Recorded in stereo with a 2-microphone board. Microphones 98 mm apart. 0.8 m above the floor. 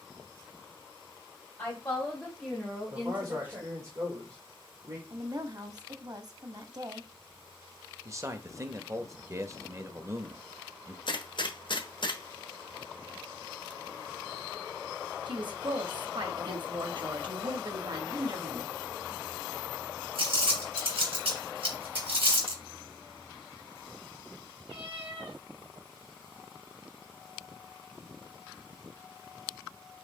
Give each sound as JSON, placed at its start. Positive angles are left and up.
{"t": 1.6, "sound": "a woman speaking", "side_deg": 25, "distance_m": 3.5}
{"t": 2.9, "sound": "a man speaking", "side_deg": -40, "distance_m": 2.5}
{"t": 5.1, "sound": "a woman speaking", "side_deg": -45, "distance_m": 1.1}
{"t": 8.1, "sound": "a man speaking", "side_deg": -35, "distance_m": 0.9}
{"t": 11.1, "sound": "a gunshot", "side_deg": 60, "distance_m": 1.0}
{"t": 15.3, "sound": "a woman speaking", "side_deg": -55, "distance_m": 1.4}
{"t": 20.1, "sound": "crumpling", "side_deg": -75, "distance_m": 4.5}
{"t": 24.7, "sound": "a cat meowing", "side_deg": -90, "distance_m": 2.5}